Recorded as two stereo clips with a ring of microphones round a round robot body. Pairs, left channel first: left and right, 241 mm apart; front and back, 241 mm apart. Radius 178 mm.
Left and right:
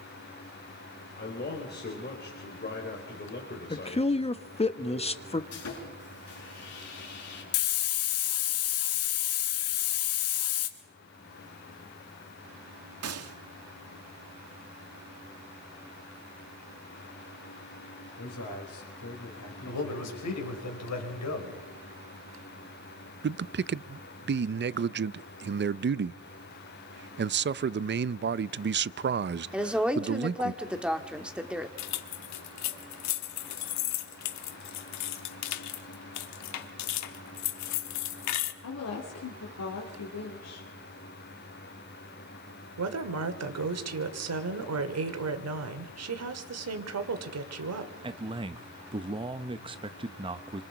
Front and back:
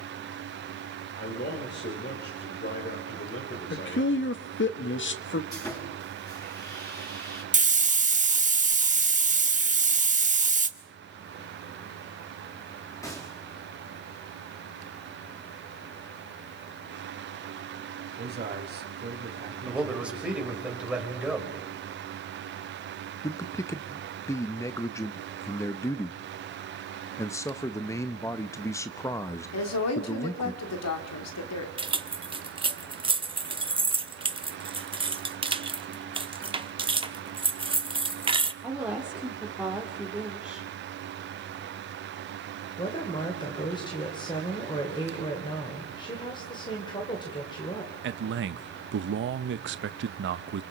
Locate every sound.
1.2 s a man speaking: 45° left, 4 m
3.7 s a man speaking: 30° left, 1.8 m
5.5 s sawing: 75° left, 9 m
7.5 s a hiss: 120° left, 1.6 m
13.0 s a gunshot: 80° right, 1.9 m
18.2 s a man speaking: 130° left, 4.5 m
19.7 s a man speaking: 95° left, 5 m
23.2 s a man speaking: 75° right, 0.5 m
29.5 s a woman speaking: 5° right, 2.5 m
31.8 s keys jangling: 110° left, 1.2 m
38.6 s a woman speaking: 95° left, 3 m
42.8 s a woman speaking: 75° right, 2.5 m
48.0 s a man speaking: 155° right, 0.5 m